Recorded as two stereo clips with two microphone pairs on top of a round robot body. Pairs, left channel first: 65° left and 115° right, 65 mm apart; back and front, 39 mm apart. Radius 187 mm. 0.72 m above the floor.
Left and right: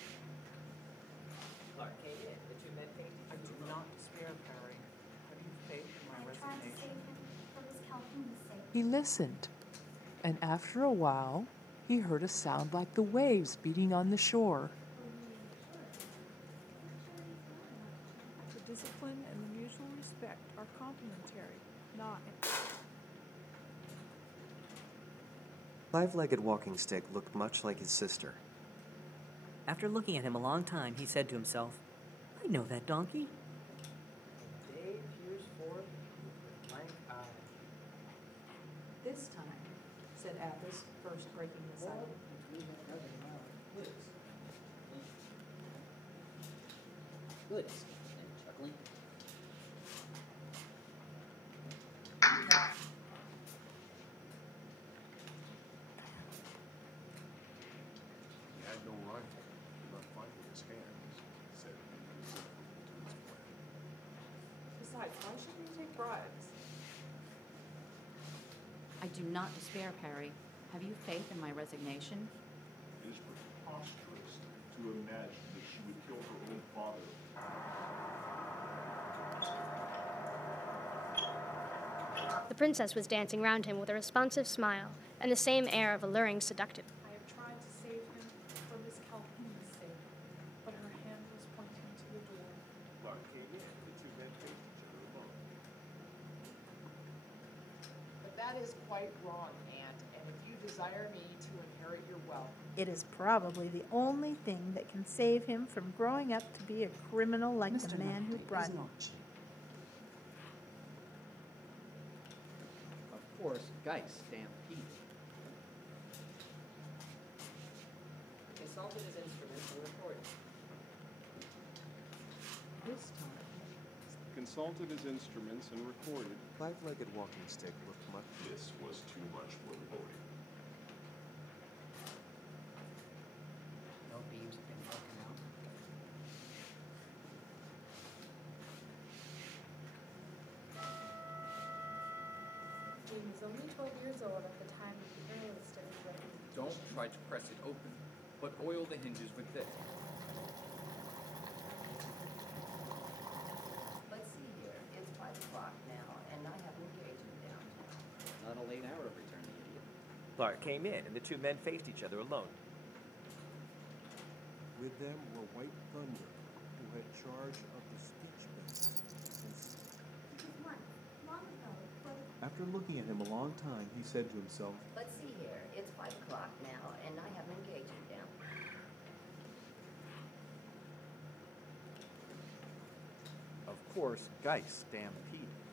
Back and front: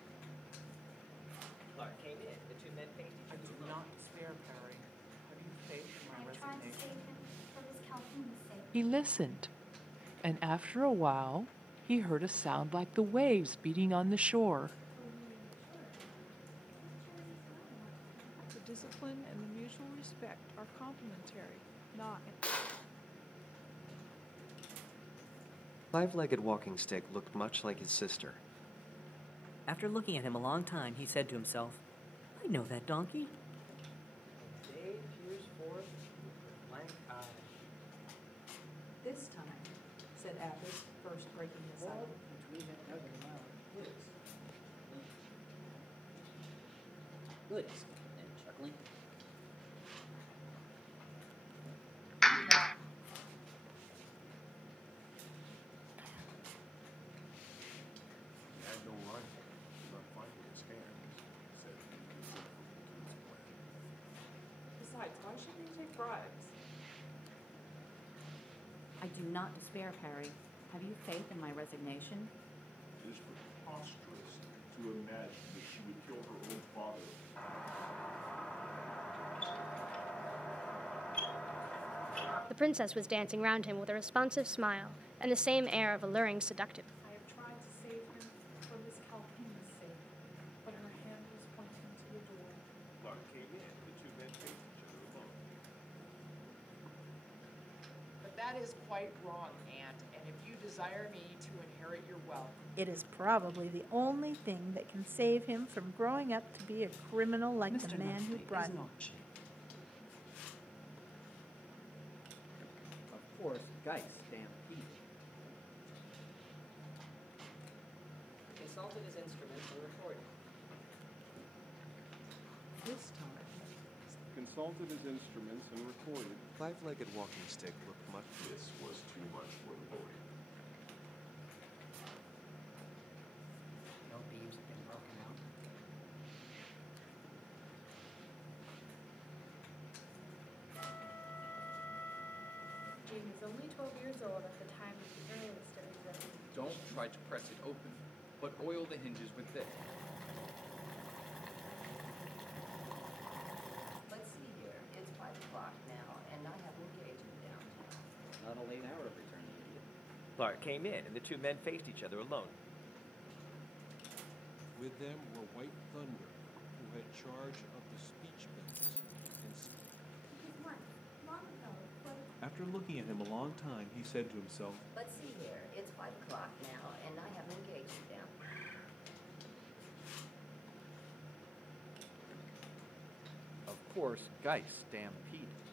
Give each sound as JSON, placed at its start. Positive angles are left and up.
{"t": 1.8, "sound": "a man speaking", "azimuth_deg": 120, "distance_m": 4.0}
{"t": 3.3, "sound": "a woman speaking", "azimuth_deg": 15, "distance_m": 1.6}
{"t": 6.1, "sound": "a woman speaking", "azimuth_deg": 120, "distance_m": 6.5}
{"t": 8.7, "sound": "a woman speaking", "azimuth_deg": 50, "distance_m": 0.5}
{"t": 14.9, "sound": "a woman speaking", "azimuth_deg": 175, "distance_m": 9.5}
{"t": 18.5, "sound": "a woman speaking", "azimuth_deg": 120, "distance_m": 0.9}
{"t": 22.4, "sound": "a gunshot", "azimuth_deg": 125, "distance_m": 1.4}
{"t": 25.9, "sound": "a man speaking", "azimuth_deg": -135, "distance_m": 0.8}
{"t": 29.7, "sound": "a man speaking", "azimuth_deg": -160, "distance_m": 0.7}
{"t": 34.4, "sound": "a man speaking", "azimuth_deg": 125, "distance_m": 3.5}
{"t": 39.0, "sound": "a woman speaking", "azimuth_deg": -165, "distance_m": 3.5}
{"t": 41.7, "sound": "a man speaking", "azimuth_deg": 80, "distance_m": 1.9}
{"t": 43.7, "sound": "a man speaking", "azimuth_deg": 170, "distance_m": 7.0}
{"t": 47.5, "sound": "a man speaking", "azimuth_deg": 85, "distance_m": 2.0}
{"t": 52.2, "sound": "a clap", "azimuth_deg": 100, "distance_m": 0.7}
{"t": 56.0, "sound": "whispering", "azimuth_deg": 30, "distance_m": 0.8}
{"t": 58.5, "sound": "a man speaking", "azimuth_deg": 145, "distance_m": 3.0}
{"t": 64.8, "sound": "a woman speaking", "azimuth_deg": -165, "distance_m": 4.5}
{"t": 69.0, "sound": "a woman speaking", "azimuth_deg": 160, "distance_m": 1.1}
{"t": 73.0, "sound": "a man speaking", "azimuth_deg": 180, "distance_m": 8.0}
{"t": 77.4, "sound": "a doorbell", "azimuth_deg": 125, "distance_m": 7.5}
{"t": 82.5, "sound": "a woman speaking", "azimuth_deg": -15, "distance_m": 0.5}
{"t": 87.0, "sound": "a woman speaking", "azimuth_deg": 155, "distance_m": 4.5}
{"t": 93.0, "sound": "a man speaking", "azimuth_deg": -150, "distance_m": 3.0}
{"t": 98.2, "sound": "a woman speaking", "azimuth_deg": 90, "distance_m": 3.0}
{"t": 102.8, "sound": "a woman speaking", "azimuth_deg": 15, "distance_m": 0.7}
{"t": 107.7, "sound": "a woman speaking", "azimuth_deg": -125, "distance_m": 2.5}
{"t": 113.1, "sound": "a man speaking", "azimuth_deg": 165, "distance_m": 1.2}
{"t": 118.5, "sound": "a man speaking", "azimuth_deg": 125, "distance_m": 4.0}
{"t": 122.8, "sound": "a woman speaking", "azimuth_deg": 80, "distance_m": 1.5}
{"t": 124.3, "sound": "a man speaking", "azimuth_deg": -30, "distance_m": 0.8}
{"t": 126.6, "sound": "a man speaking", "azimuth_deg": 80, "distance_m": 0.8}
{"t": 128.4, "sound": "a man speaking", "azimuth_deg": 150, "distance_m": 9.0}
{"t": 134.1, "sound": "a man speaking", "azimuth_deg": 135, "distance_m": 3.0}
{"t": 140.7, "sound": "a flute", "azimuth_deg": -175, "distance_m": 1.8}
{"t": 143.1, "sound": "a woman speaking", "azimuth_deg": -130, "distance_m": 3.0}
{"t": 146.5, "sound": "a man speaking", "azimuth_deg": 125, "distance_m": 2.0}
{"t": 149.6, "sound": "boiling", "azimuth_deg": -95, "distance_m": 1.3}
{"t": 154.1, "sound": "a woman speaking", "azimuth_deg": 130, "distance_m": 4.5}
{"t": 158.4, "sound": "a man speaking", "azimuth_deg": 140, "distance_m": 2.5}
{"t": 160.4, "sound": "a man speaking", "azimuth_deg": -155, "distance_m": 0.8}
{"t": 164.7, "sound": "a man speaking", "azimuth_deg": -105, "distance_m": 0.9}
{"t": 168.7, "sound": "keys jangling", "azimuth_deg": -140, "distance_m": 0.8}
{"t": 170.3, "sound": "a woman speaking", "azimuth_deg": 135, "distance_m": 9.0}
{"t": 172.4, "sound": "a man speaking", "azimuth_deg": -105, "distance_m": 0.7}
{"t": 174.9, "sound": "a woman speaking", "azimuth_deg": 135, "distance_m": 4.0}
{"t": 178.4, "sound": "a bird", "azimuth_deg": 180, "distance_m": 4.5}
{"t": 183.7, "sound": "a man speaking", "azimuth_deg": 25, "distance_m": 0.7}